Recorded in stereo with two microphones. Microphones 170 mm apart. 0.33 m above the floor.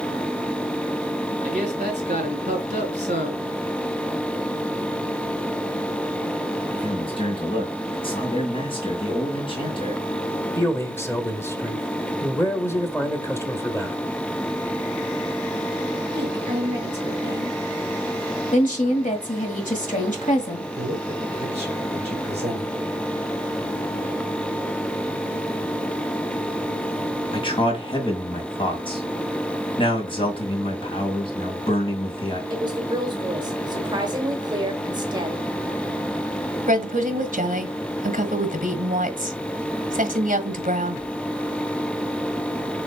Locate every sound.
1.4 s a man speaking: 45° right (ahead or behind), 4 m
6.7 s a man speaking: 30° left (ahead or behind), 2 m
10.6 s a man speaking: 15° left (ahead or behind), 1.0 m
16.1 s a woman speaking: 25° right (ahead or behind), 3.5 m
18.5 s a woman speaking: 45° left (ahead or behind), 1.8 m
20.8 s a man speaking: 35° right (ahead or behind), 4.5 m
27.3 s a man speaking: 30° left (ahead or behind), 2 m
32.5 s a woman speaking: 25° right (ahead or behind), 1.2 m
36.7 s a woman speaking: 50° right (ahead or behind), 1.3 m